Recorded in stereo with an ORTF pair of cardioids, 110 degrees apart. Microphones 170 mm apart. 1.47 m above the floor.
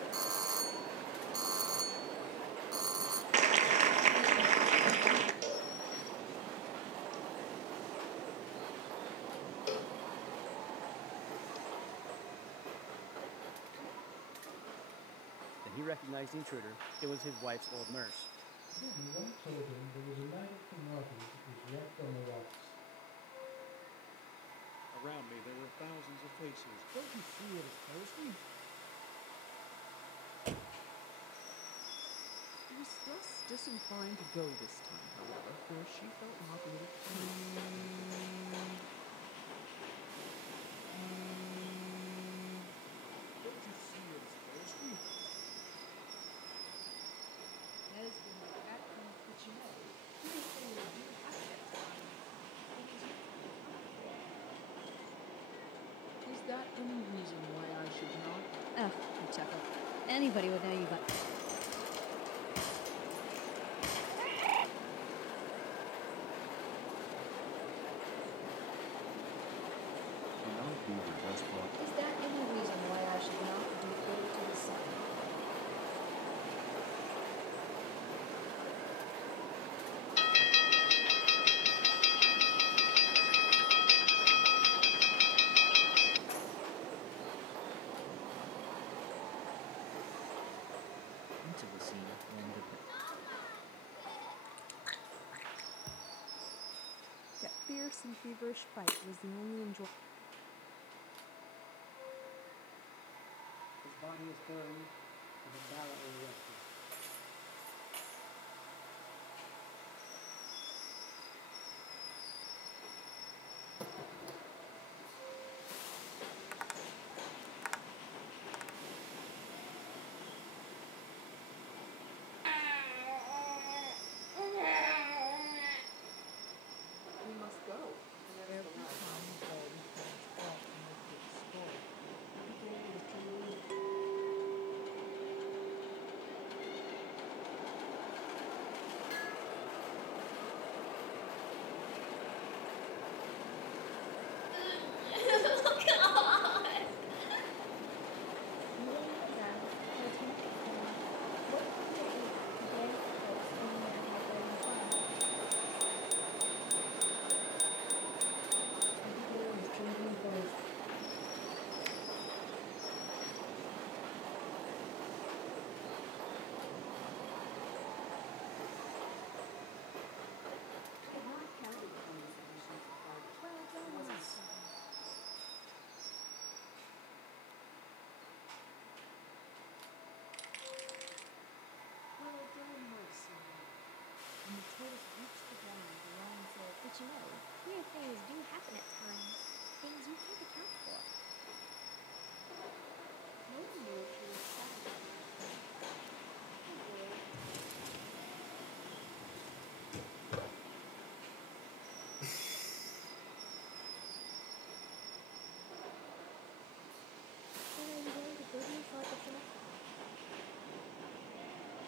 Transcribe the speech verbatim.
He recognized the intruder. It was his wife's old nurse. In one children, there was a light from Marty that was wrecked on the rocks. Around me, there were thousands of faces. Don't you see it as thirsty? She was thus disinclined to go this time, however, for she felt not a little pain. Don't you see it as thirsty? That is when the cat comes to you know. Anything will do at that time. Is that any reason why I should not? Oh, you chuckle. Anybody would know you, but. Is that any reason why I should not do good to the sun? That fierce and feverish fight was the only enjoyment. His body is burned and the ballot was arrested. But you know, weird things do happen at times. Things you can't account for. No one knew if she was sad. Then are you going to go to your father?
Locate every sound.
0.1 s a doorbell: 20° right, 1.3 m
3.3 s a clap: 45° right, 1.6 m
5.4 s a cowbell: 55° right, 3.5 m
9.7 s a cowbell: 50° left, 2.5 m
15.7 s a man speaking: 20° right, 0.5 m
18.7 s a man speaking: 70° left, 7.5 m
24.9 s a man speaking: 45° left, 1.8 m
26.9 s a man speaking: 65° right, 1.1 m
30.4 s a door slam: 50° right, 1.6 m
32.7 s a woman speaking: 70° left, 1.5 m
37.1 s a phone buzzing: 40° left, 1.9 m
43.4 s a man speaking: 55° left, 3 m
47.9 s a woman speaking: 50° left, 1.8 m
49.3 s a woman speaking: 65° right, 7 m
56.3 s a woman speaking: 25° left, 2.5 m
58.7 s a woman speaking: 50° left, 0.5 m
61.1 s breaking glass: 50° left, 5 m
64.1 s a bird: 65° right, 0.5 m
70.4 s a man speaking: 15° right, 3 m
71.8 s a woman speaking: 30° right, 6.5 m
80.2 s a bell: 45° left, 0.8 m
86.3 s keys jangling: 40° left, 7.5 m
91.4 s a man speaking: 70° right, 2.5 m
92.9 s laughter: 25° left, 3 m
94.5 s chewing: 10° left, 1.3 m
95.9 s a thud: 20° right, 4.5 m
97.4 s a woman speaking: 15° left, 1.1 m
98.9 s breaking glass: 10° left, 2 m
103.8 s a man speaking: 25° left, 3.5 m
106.9 s keys jangling: 40° right, 4 m
113.8 s a squeak: 10° right, 5.5 m
116.5 s tapping: straight ahead, 0.8 m
122.5 s a baby crying: 30° right, 4 m
127.2 s a woman speaking: 15° right, 5 m
128.5 s a woman speaking: 65° left, 2 m
132.3 s a woman speaking: 55° left, 10 m
133.7 s a clink: 50° right, 1.2 m
139.1 s hammering: 50° left, 8.5 m
144.5 s crying: 40° left, 6.5 m
148.8 s a woman speaking: 50° left, 8.5 m
154.6 s a bicycle bell: straight ahead, 3 m
159.0 s a woman speaking: 60° left, 7.5 m
161.8 s a finger snap: 35° right, 2.5 m
171.1 s a woman speaking: 65° left, 5.5 m
173.4 s a woman speaking: straight ahead, 1.8 m
180.3 s a rattle: 45° right, 2.5 m
182.2 s a woman speaking: 50° left, 5 m
184.4 s a woman speaking: 40° right, 3 m
186.8 s a woman speaking: 60° right, 1.3 m
193.5 s a woman speaking: 40° right, 3 m
197.3 s a drawer: 45° left, 7 m
202.2 s breathing: 60° left, 4.5 m
207.7 s a woman speaking: 30° right, 3 m